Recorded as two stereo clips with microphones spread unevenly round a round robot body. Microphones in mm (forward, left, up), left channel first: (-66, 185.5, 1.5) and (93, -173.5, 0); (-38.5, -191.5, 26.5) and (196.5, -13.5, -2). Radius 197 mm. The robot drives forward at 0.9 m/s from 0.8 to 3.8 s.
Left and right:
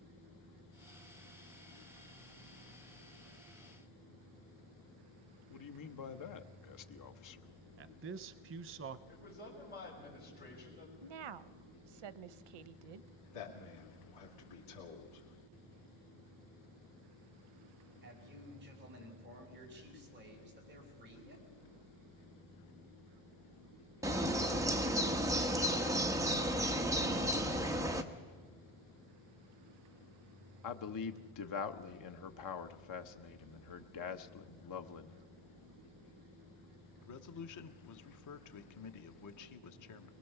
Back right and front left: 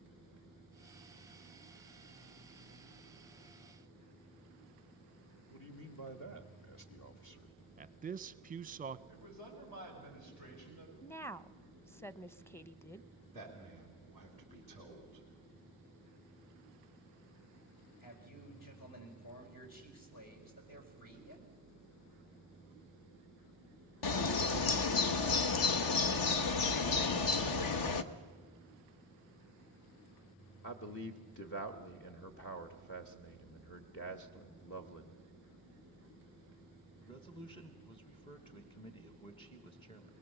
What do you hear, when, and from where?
5.5 s a man speaking: 160° left, 1.1 m
7.8 s a man speaking: 15° right, 0.6 m
9.1 s a man speaking: straight behind, 6.5 m
11.0 s a woman speaking: 60° right, 0.8 m
13.3 s a man speaking: 140° left, 2.5 m
18.0 s a man speaking: 130° right, 5 m
24.0 s a bird: 150° right, 0.9 m
30.6 s a man speaking: 155° left, 1.0 m
37.0 s a man speaking: 140° left, 1.0 m